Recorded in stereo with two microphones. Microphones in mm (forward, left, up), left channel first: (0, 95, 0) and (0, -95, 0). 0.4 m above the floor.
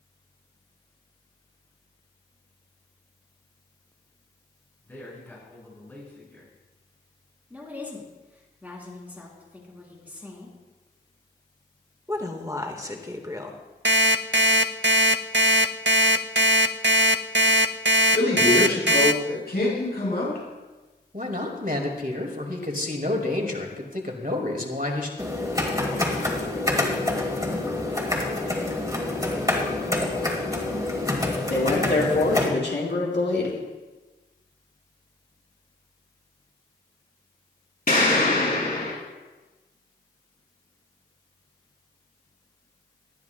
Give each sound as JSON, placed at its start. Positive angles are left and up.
{"t": 4.8, "sound": "a man speaking", "side_deg": 10, "distance_m": 5.5}
{"t": 7.5, "sound": "a woman speaking", "side_deg": -10, "distance_m": 3.5}
{"t": 12.1, "sound": "a woman speaking", "side_deg": -20, "distance_m": 1.3}
{"t": 13.8, "sound": "an alarm clock", "side_deg": -75, "distance_m": 0.6}
{"t": 18.1, "sound": "a man speaking", "side_deg": 60, "distance_m": 6.5}
{"t": 21.1, "sound": "a man speaking", "side_deg": -50, "distance_m": 1.9}
{"t": 25.2, "sound": "typing on a keyboard", "side_deg": -20, "distance_m": 1.9}
{"t": 31.5, "sound": "a man speaking", "side_deg": 70, "distance_m": 3.5}
{"t": 37.9, "sound": "an explosion", "side_deg": 50, "distance_m": 5.0}